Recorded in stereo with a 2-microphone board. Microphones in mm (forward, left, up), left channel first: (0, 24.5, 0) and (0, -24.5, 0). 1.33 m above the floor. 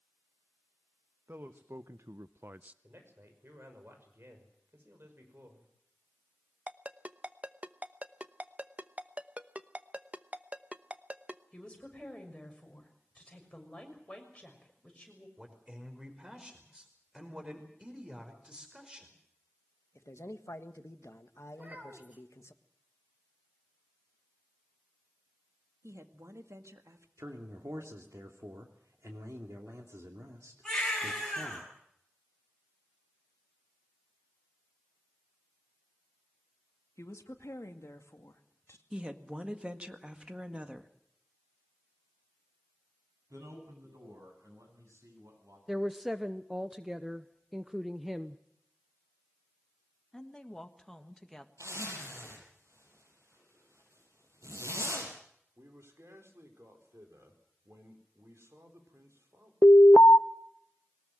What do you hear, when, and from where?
1.3 s a man speaking: 55° right (ahead or behind), 1.4 m; by 2.7 s 25° right (ahead or behind), 0.7 m
2.8 s a man speaking: 55° right (ahead or behind), 6 m
6.7 s a ringtone: 25° right (ahead or behind), 1.0 m
11.5 s a woman speaking: 25° left (ahead or behind), 6 m
15.4 s a man speaking: 20° right (ahead or behind), 5 m
19.9 s a man speaking: 65° left (ahead or behind), 1.4 m
21.5 s a child speaking: 35° right (ahead or behind), 5 m
25.8 s a woman speaking: 75° right (ahead or behind), 1.9 m
27.2 s a man speaking: 75° right (ahead or behind), 2.5 m
30.6 s a baby crying: 15° left (ahead or behind), 9 m
37.0 s a woman speaking: 70° left (ahead or behind), 2 m
38.9 s a woman speaking: 20° right (ahead or behind), 1.8 m
43.3 s a man speaking: 85° right, 9 m
45.7 s a woman speaking: 15° right (ahead or behind), 0.8 m
50.1 s a woman speaking: 15° left (ahead or behind), 1.8 m
51.6 s a zipper: 80° right, 6.5 m
55.6 s a man speaking: 60° right (ahead or behind), 4.5 m
59.6 s an alarm: 50° left (ahead or behind), 0.8 m